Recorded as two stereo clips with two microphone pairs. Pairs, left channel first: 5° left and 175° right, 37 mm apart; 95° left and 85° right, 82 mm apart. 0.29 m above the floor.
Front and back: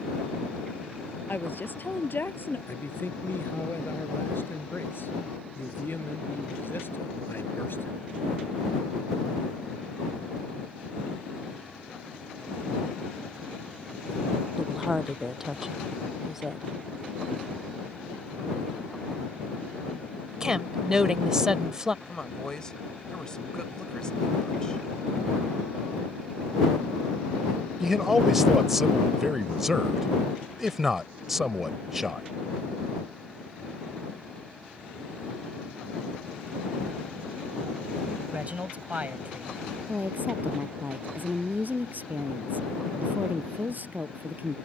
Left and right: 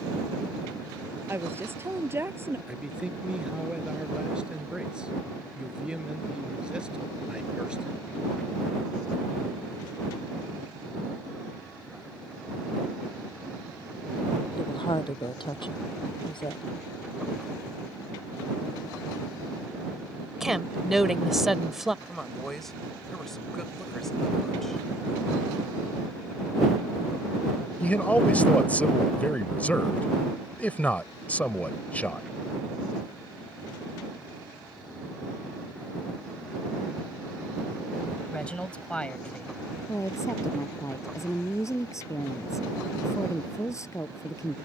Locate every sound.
1.3 s a woman speaking: 25° right
2.7 s a man speaking: 5° right
14.6 s a woman speaking: 100° left
20.4 s a woman speaking: 160° right
22.1 s a woman speaking: 20° left
27.8 s a man speaking: 115° left
38.3 s a man speaking: 165° left
39.9 s a woman speaking: 145° left